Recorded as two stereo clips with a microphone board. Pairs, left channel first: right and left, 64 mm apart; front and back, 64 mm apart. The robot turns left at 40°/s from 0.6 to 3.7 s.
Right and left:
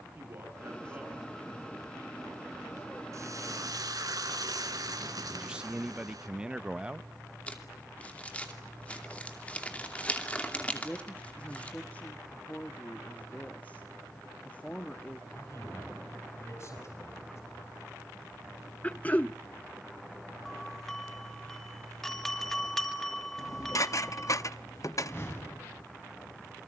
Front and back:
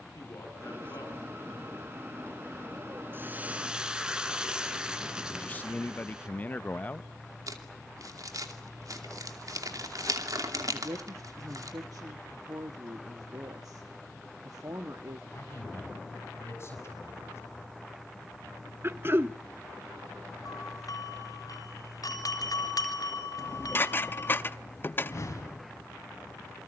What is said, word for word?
Did you see anybody come in or go out? Projected infection corridor is deaths. The former is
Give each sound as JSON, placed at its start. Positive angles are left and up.
{"t": 0.1, "sound": "a man speaking", "azimuth_deg": 35, "distance_m": 8.5}
{"t": 3.1, "sound": "frying", "azimuth_deg": 125, "distance_m": 2.0}
{"t": 5.3, "sound": "a man speaking", "azimuth_deg": 30, "distance_m": 0.6}
{"t": 7.5, "sound": "crumpling", "azimuth_deg": -160, "distance_m": 2.5}
{"t": 10.7, "sound": "a woman speaking", "azimuth_deg": -155, "distance_m": 1.2}
{"t": 15.3, "sound": "a man speaking", "azimuth_deg": -45, "distance_m": 6.0}
{"t": 18.8, "sound": "throat clearing", "azimuth_deg": -150, "distance_m": 0.5}
{"t": 20.4, "sound": "a doorbell", "azimuth_deg": -10, "distance_m": 3.5}
{"t": 23.4, "sound": "dishes clattering", "azimuth_deg": -55, "distance_m": 0.7}
{"t": 25.0, "sound": "a whoosh", "azimuth_deg": -45, "distance_m": 3.5}